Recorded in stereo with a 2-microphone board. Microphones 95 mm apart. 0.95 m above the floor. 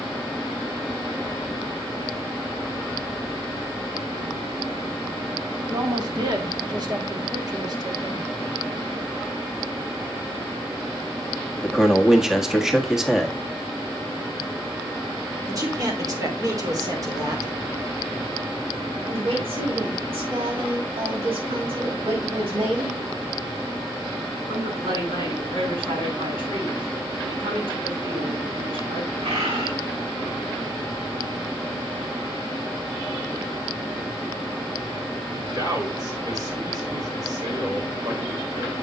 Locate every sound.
5.7 s a woman speaking: 45° right (ahead or behind), 1.7 m
11.6 s a man speaking: 5° right (ahead or behind), 1.3 m
15.5 s a man speaking: 40° right (ahead or behind), 3 m
19.1 s a woman speaking: 85° right, 5.5 m
24.5 s a woman speaking: 70° right (ahead or behind), 7 m
29.2 s a bird: 75° right (ahead or behind), 3.5 m
35.3 s a man speaking: 40° right (ahead or behind), 4 m